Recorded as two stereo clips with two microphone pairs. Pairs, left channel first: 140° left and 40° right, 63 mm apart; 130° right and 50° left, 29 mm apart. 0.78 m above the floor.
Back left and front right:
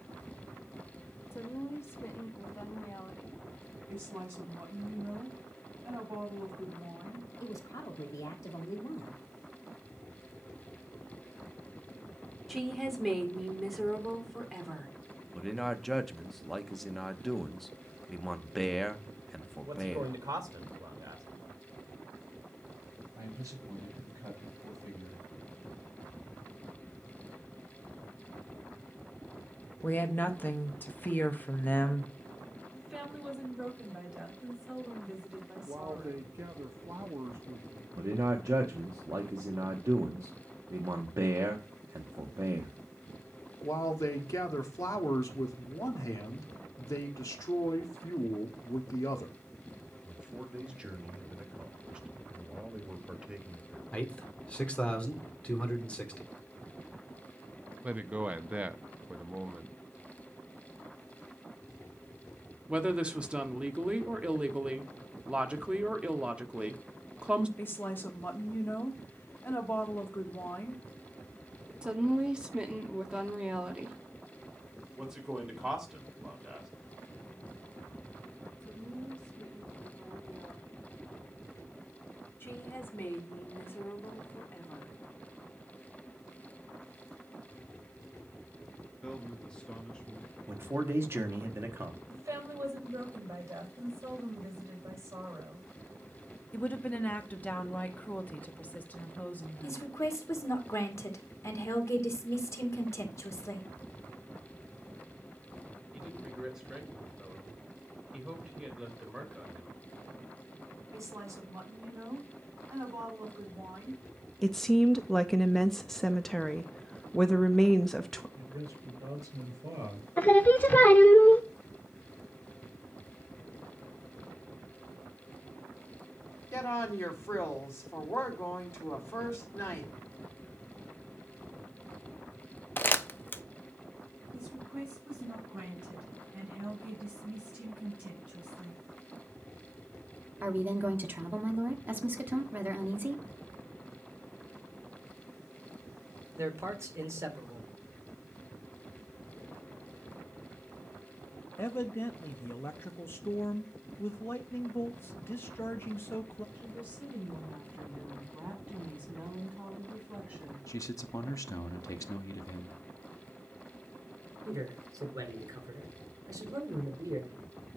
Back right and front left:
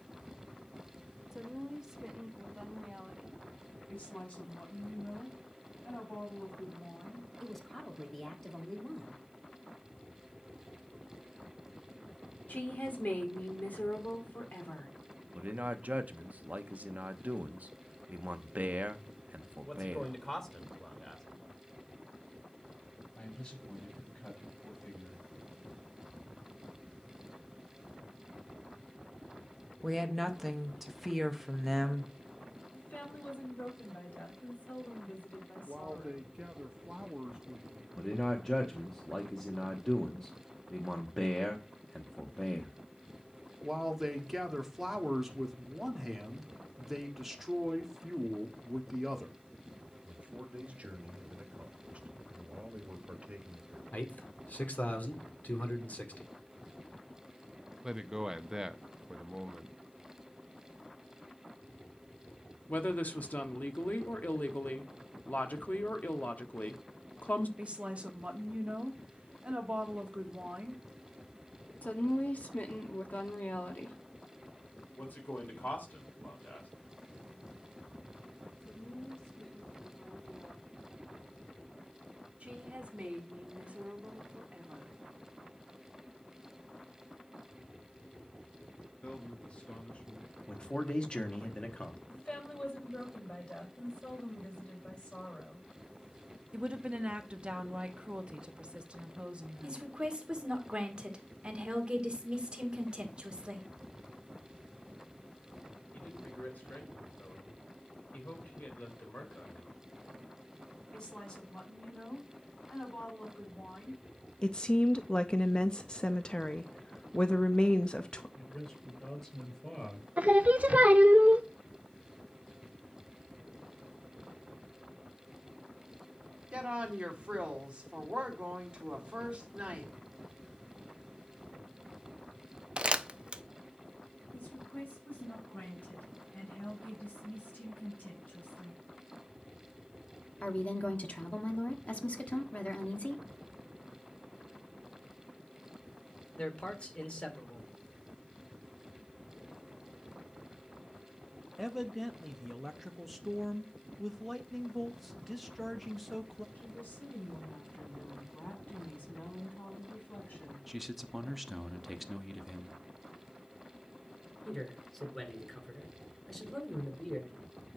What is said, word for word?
Similarly smitten with unreality. A slice of mutton, you know, and a bottle of good wine. It was probably the act of only one. She has made me miserable forever. But in our judgments, like as in our doings, we must bear and forbear. What's it going to cost him, Long asked? I am disappointed to cut your poor figure. We had nothing to fear from them. The family wasn't broken by death and seldom visited by sorrow. While they gather flowers with them. But in our judgments, like as in our doings, we must bear and forbear. While they gather flowers with one hand, they destroy fuel with the other. A four days' journey had been accomplished, and while they were partaking of their height, six thousand two hundred sixty. Let it go at that for the moment. Whether this was done legally or illegally, logically or illogically, comes a slice of mutton, you know, and a bottle of good wine. Suddenly smitten with unreality. What's it going to cost him? Love that. She has made me miserable forever. Filled with astonishment. When four days' journey had been accomplished. The family wasn't broken by death and seldom visited by sorrow. It would have been an act of downright cruelty to persist in opposing him. His request was not granted, and Helge dismissed him contemptuously. He didn't regret striking the fellow. He hoped he had left a mark on him. A slice of mutton, you know, and a bottle of good wine. It seemed like an immense cemetery, where the remains of... Tw Get on your frills, for we're going to a first night. His request was not granted, and Helge dismissed him contemptuously. Are we then going to travel, my lord? asked Mousqueton, rather uneasy. Their parts inseparable. Evidently the electrical storm, with lightning bolts discharging so close. She was sitting one afternoon, wrapped in these melancholy reflections. She sits upon her stone and takes no heed of him. Peter, said Wendy to comfort her, I should love you in the beard.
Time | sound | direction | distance
1.3 | a woman speaking | 120° left | 1.3 m
3.9 | a woman speaking | 90° right | 4.5 m
7.4 | a woman speaking | 150° left | 2 m
12.5 | a woman speaking | 130° right | 2.5 m
15.3 | a man speaking | 55° left | 0.8 m
19.7 | a man speaking | 50° right | 2.5 m
23.1 | a man speaking | 70° right | 5.5 m
29.8 | a woman speaking | 135° left | 1.1 m
32.7 | a woman speaking | 115° right | 2.5 m
35.6 | a man speaking | 15° right | 0.8 m
38.0 | a man speaking | 60° right | 1.0 m
43.6 | a man speaking | 135° left | 1.7 m
50.0 | a man speaking | 30° left | 1.4 m
53.9 | a man speaking | 150° right | 2.0 m
57.8 | a man speaking | straight ahead | 0.6 m
62.7 | a woman speaking | 110° right | 1.1 m
67.6 | a woman speaking | 90° left | 1.5 m
71.8 | a woman speaking | 115° right | 1.6 m
75.0 | a man speaking | 115° right | 3.5 m
78.6 | a woman speaking | 90° right | 6 m
82.4 | a woman speaking | 90° left | 1.8 m
89.0 | a man speaking | 150° right | 1.2 m
90.5 | a man speaking | 80° right | 1.4 m
92.1 | a woman speaking | 80° right | 4 m
96.5 | a woman speaking | 90° left | 1.2 m
99.6 | a woman speaking | 105° left | 2 m
105.9 | a man speaking | 120° right | 3.5 m
110.9 | a woman speaking | 75° right | 6 m
114.4 | a woman speaking | 140° right | 0.6 m
118.4 | a man speaking | 60° right | 4.5 m
120.2 | singing | 80° left | 0.7 m
126.5 | a woman speaking | 100° left | 2.5 m
132.8 | crumpling | 95° left | 0.6 m
134.3 | a woman speaking | 100° right | 4.5 m
140.4 | a woman speaking | 95° right | 1.4 m
146.4 | a man speaking | 80° right | 2 m
151.6 | a man speaking | 140° left | 0.7 m
156.6 | a woman speaking | 105° right | 5 m
160.7 | a man speaking | 135° left | 0.9 m
164.4 | a man speaking | 50° right | 3 m